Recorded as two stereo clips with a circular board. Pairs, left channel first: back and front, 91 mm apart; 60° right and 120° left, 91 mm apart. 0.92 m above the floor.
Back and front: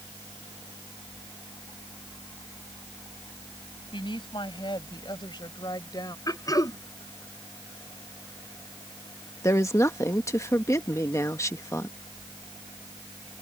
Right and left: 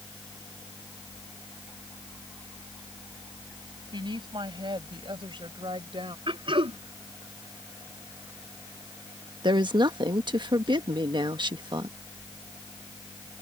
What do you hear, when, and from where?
3.9 s a woman speaking: 150° left; by 6.2 s 140° left
6.3 s throat clearing: 130° left
9.4 s a woman speaking: 130° left